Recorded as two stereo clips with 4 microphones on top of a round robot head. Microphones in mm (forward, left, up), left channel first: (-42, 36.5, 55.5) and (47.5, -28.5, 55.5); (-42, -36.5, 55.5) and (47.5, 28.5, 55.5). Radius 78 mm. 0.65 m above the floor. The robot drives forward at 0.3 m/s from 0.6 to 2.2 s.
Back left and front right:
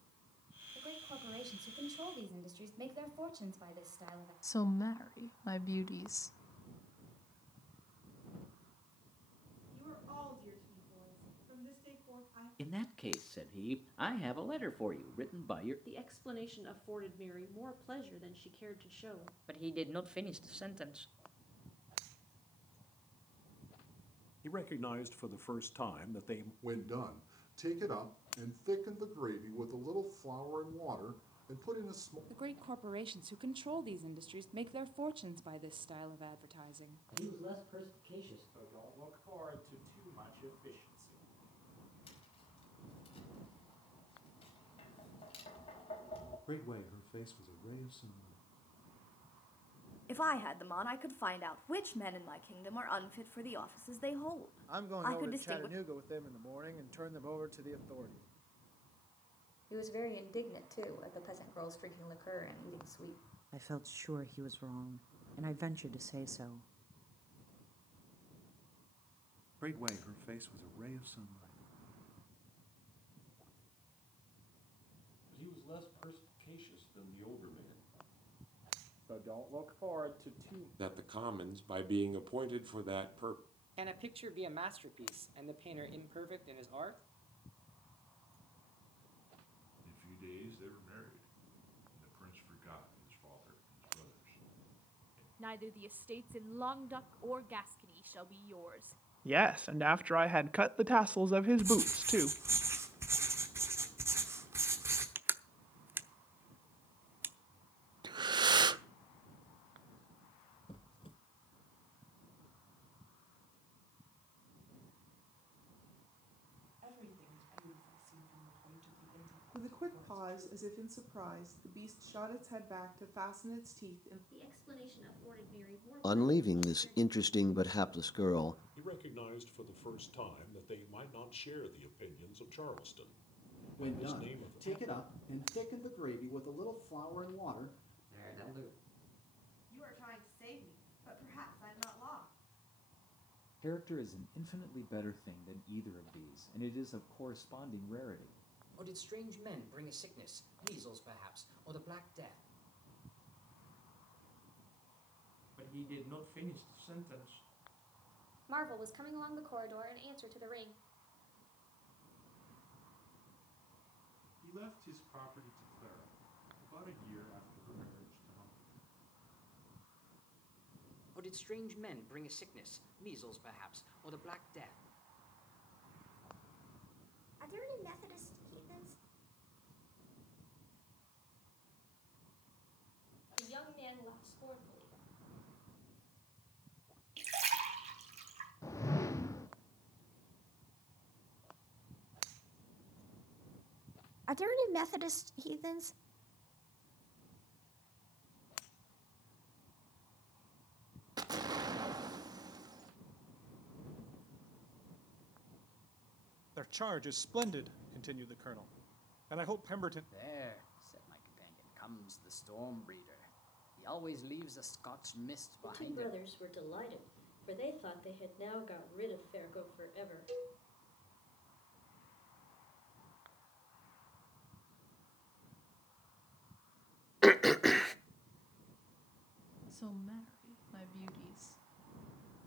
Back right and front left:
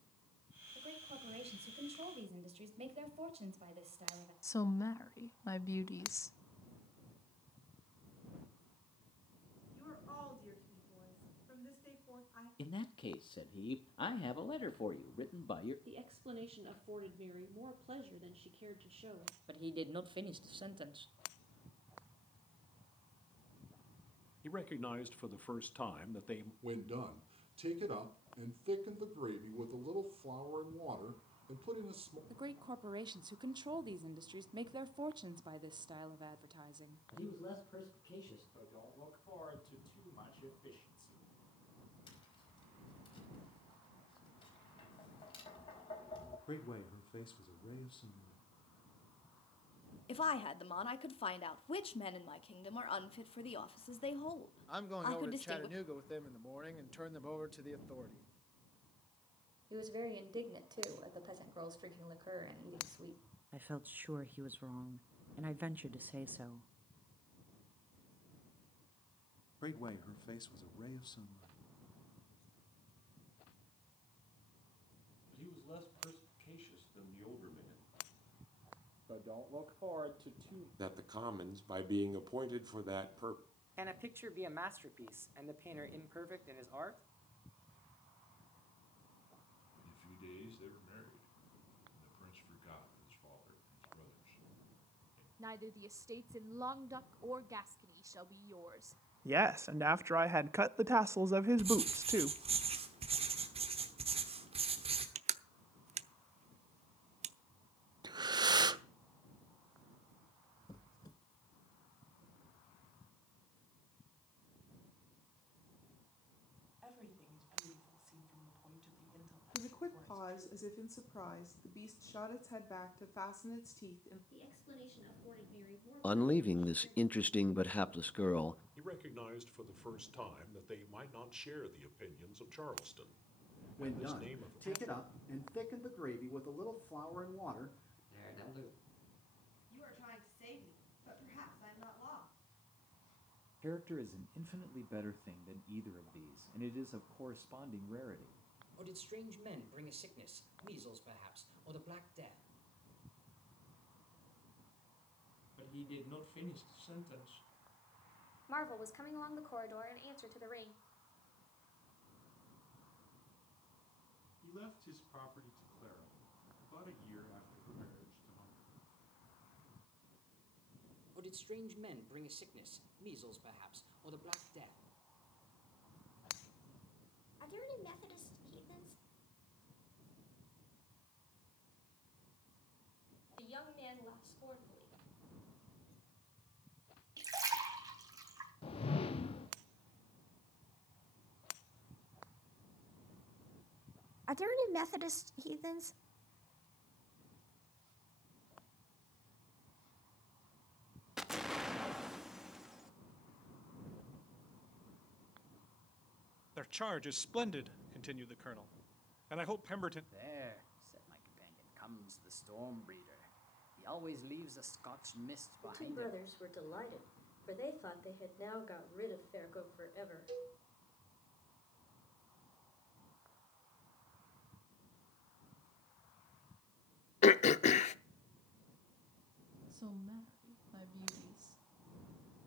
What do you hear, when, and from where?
0.8 s a woman speaking: 15° left, 4 m
4.4 s a woman speaking: straight behind, 0.7 m
9.7 s a woman speaking: 75° right, 8 m
12.6 s a man speaking: 130° right, 0.9 m
15.8 s a woman speaking: 55° left, 1.4 m
19.5 s a woman speaking: 45° left, 1.4 m
24.4 s a man speaking: 165° left, 1.0 m
26.6 s a man speaking: 15° left, 2 m
32.3 s a woman speaking: 5° right, 1.1 m
37.1 s a man speaking: 85° right, 6.5 m
38.5 s a man speaking: 100° right, 7 m
42.1 s tapping: 175° left, 5 m
46.5 s a man speaking: straight behind, 1.7 m
50.1 s a woman speaking: 150° right, 1.2 m
54.7 s a man speaking: 55° right, 0.9 m
59.7 s a woman speaking: 85° left, 2.5 m
63.5 s a woman speaking: 15° right, 0.5 m
69.6 s a man speaking: 105° right, 1.0 m
75.3 s a man speaking: 175° right, 5 m
79.1 s a man speaking: 15° left, 1.3 m
80.8 s a man speaking: 5° right, 1.3 m
83.8 s a man speaking: 30° right, 1.5 m
89.8 s a man speaking: 110° right, 7 m
95.4 s a woman speaking: 20° left, 0.7 m
99.2 s a woman speaking: 25° left, 0.5 m
101.6 s writing: 30° left, 2 m
105.2 s crushing: 35° left, 0.6 m
108.0 s breathing: straight ahead, 0.7 m
110.7 s a squeak: 170° left, 0.7 m
116.8 s a woman speaking: 45° right, 5 m
119.5 s a woman speaking: 90° right, 1.6 m
124.3 s a woman speaking: 130° right, 8.5 m
126.0 s a man speaking: 150° left, 0.6 m
128.8 s a man speaking: 120° left, 2 m
133.8 s a man speaking: 145° left, 2 m
138.1 s a man speaking: 95° right, 6.5 m
139.7 s a woman speaking: 145° right, 7 m
143.6 s a man speaking: 100° left, 0.9 m
148.8 s a man speaking: 15° left, 3 m
155.6 s a woman speaking: 110° right, 4.5 m
158.5 s a woman speaking: 80° right, 2 m
164.4 s a man speaking: 95° right, 7.5 m
171.2 s a man speaking: 65° left, 1.8 m
177.4 s a woman speaking: 100° right, 2.5 m
183.4 s a woman speaking: straight behind, 4 m
187.2 s a splash: 20° right, 3.5 m
188.6 s a whoosh: 160° right, 0.6 m
194.3 s a woman speaking: straight ahead, 0.6 m
201.2 s an explosion: 45° right, 1.2 m
206.6 s a man speaking: 45° right, 0.7 m
210.1 s a man speaking: 95° left, 1.3 m
215.6 s a woman speaking: 155° left, 3 m
220.3 s a cowbell: 5° right, 3.5 m
227.2 s throat clearing: 125° right, 0.6 m
229.7 s a woman speaking: 55° left, 1.2 m